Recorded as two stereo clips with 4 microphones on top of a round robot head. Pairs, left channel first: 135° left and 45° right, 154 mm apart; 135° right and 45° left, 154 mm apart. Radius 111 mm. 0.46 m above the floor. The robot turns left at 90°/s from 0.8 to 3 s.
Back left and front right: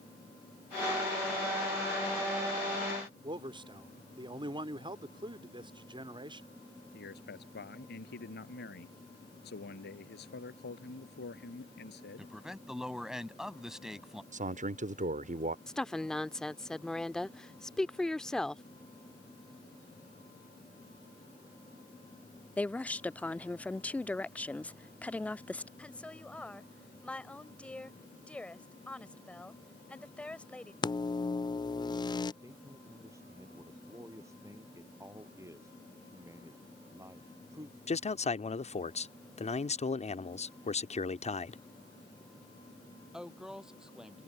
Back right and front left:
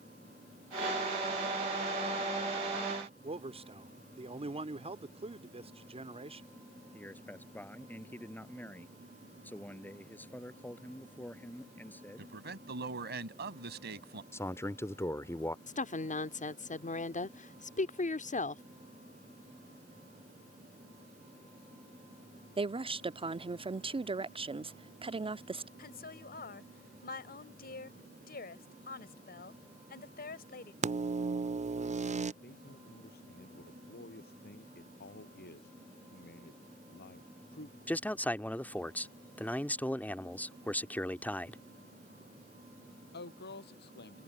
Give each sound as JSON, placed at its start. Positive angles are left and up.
{"t": 3.2, "sound": "a man speaking", "azimuth_deg": 5}
{"t": 6.9, "sound": "a man speaking", "azimuth_deg": 145}
{"t": 12.2, "sound": "a man speaking", "azimuth_deg": 45}
{"t": 14.3, "sound": "a man speaking", "azimuth_deg": -65}
{"t": 15.7, "sound": "a woman speaking", "azimuth_deg": -140}
{"t": 22.6, "sound": "a woman speaking", "azimuth_deg": 60}
{"t": 25.8, "sound": "a woman speaking", "azimuth_deg": -140}
{"t": 30.8, "sound": "a microwave", "azimuth_deg": 75}
{"t": 32.4, "sound": "a man speaking", "azimuth_deg": -115}
{"t": 37.9, "sound": "a man speaking", "azimuth_deg": 145}
{"t": 43.1, "sound": "a woman speaking", "azimuth_deg": -130}